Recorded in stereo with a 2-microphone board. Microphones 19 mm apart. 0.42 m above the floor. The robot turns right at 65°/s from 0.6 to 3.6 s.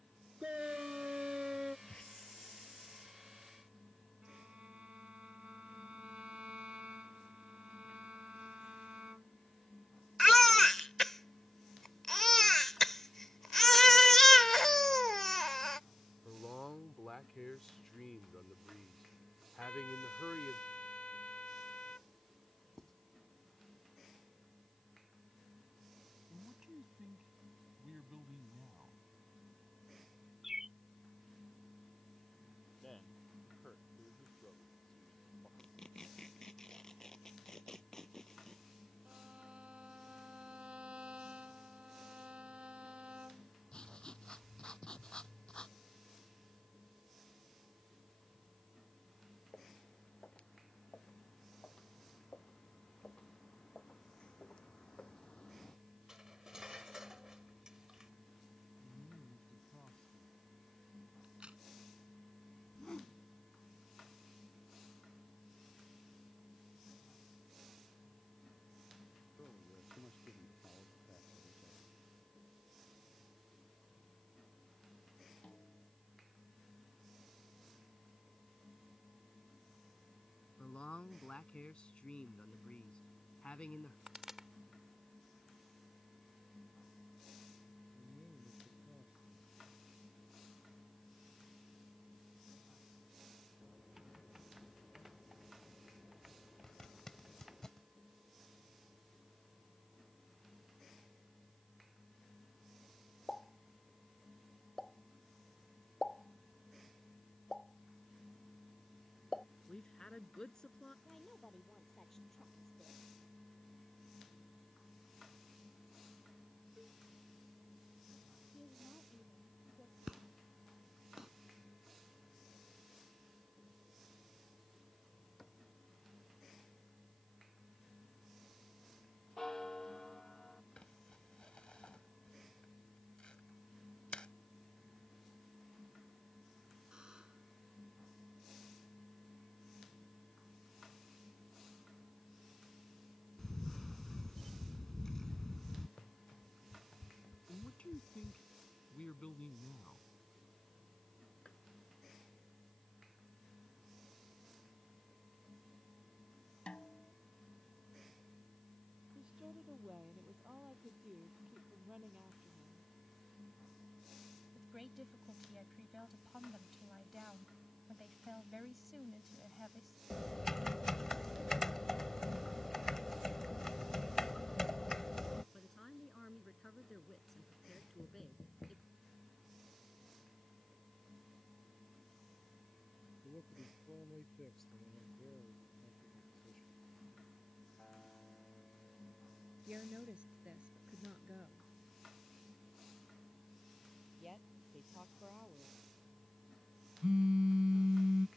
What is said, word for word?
Hairs streamed on the breeze, having in the hurry of what do you think we're building now? Then Kurt cleared his throat long black hair streamed on the breeze, having in the We've had a good supply. Why, nobody wants such truck as this. He's not even. Just... What do you think we are building now? He started away, and it was all I could do to keep from running after him. With great difficulty I prevailed upon them to lie down, when they fell very soon into a heavy sleep. Recovered their wits and prepared to obey. It... The look would be firmly fixed and in a very uncomfortable position. Pierre noticed this, but could not go. Yet, they talked for hours.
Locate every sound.
0.4 s a shout: 110° right; by 1.8 s 35° right
1.9 s a hiss: 55° left; by 3.2 s 140° left
4.2 s a violin: 75° right (ahead or behind)
10.2 s a baby crying: 20° left (ahead or behind)
16.2 s a man speaking: 20° left (ahead or behind)
19.6 s a trumpet: 85° left
22.8 s writing: 25° left (ahead or behind)
26.3 s a man speaking: 30° right (ahead or behind)
30.4 s a bird: 25° right (ahead or behind)
32.8 s a man speaking: 20° left (ahead or behind)
35.6 s tearing paper: 35° left (ahead or behind)
39.0 s a violin: 85° right
43.7 s writing: 55° left (ahead or behind)
49.5 s footsteps: 80° left; by 55.8 s 50° left (ahead or behind)
56.1 s cutlery clinking: 35° right (ahead or behind)
58.8 s a man speaking: 55° left (ahead or behind)
61.2 s a crack: 65° right (ahead or behind)
62.6 s a whoosh: 50° left (ahead or behind)
69.4 s a man speaking: 75° left (ahead or behind)
75.4 s a snare drum: 80° left
80.6 s a man speaking: 65° left (ahead or behind)
84.1 s a pop: 25° right (ahead or behind)
87.9 s a man speaking: 60° right (ahead or behind)
93.6 s typing on a keyboard: 25° right (ahead or behind)
96.6 s a zipper: 25° left (ahead or behind)
103.3 s a pop: 20° left (ahead or behind)
109.7 s a woman speaking: 35° left (ahead or behind)
111.0 s a woman speaking: 15° left (ahead or behind)
116.8 s a cowbell: 25° right (ahead or behind)
118.5 s a woman speaking: 5° right (ahead or behind)
120.1 s an explosion: 20° right (ahead or behind)
125.4 s a cupboard door: 5° left (ahead or behind)
129.4 s a bell: 30° left (ahead or behind)
130.8 s crumpling: 65° left (ahead or behind)
136.9 s a buzzer: 55° right (ahead or behind)
143.4 s a camera shutter: 20° left (ahead or behind)
146.0 s running footsteps: 65° left (ahead or behind); by 148.4 s 80° left
147.5 s a man speaking: 70° left (ahead or behind)
151.4 s chopping: 60° left (ahead or behind)
156.7 s a snare drum: 70° left (ahead or behind)
159.2 s a woman speaking: 60° right (ahead or behind)
164.6 s a woman speaking: 5° right (ahead or behind)
170.1 s typing on a keyboard: 20° left (ahead or behind)
175.5 s a woman speaking: 15° left (ahead or behind)
177.8 s knocking: 65° left (ahead or behind)
183.2 s a man speaking: 10° left (ahead or behind)
187.8 s a guitar: 75° left (ahead or behind)
189.7 s a woman speaking: 75° right (ahead or behind)
194.2 s a woman speaking: centre (ahead or behind)
197.0 s a phone buzzing: 55° right (ahead or behind)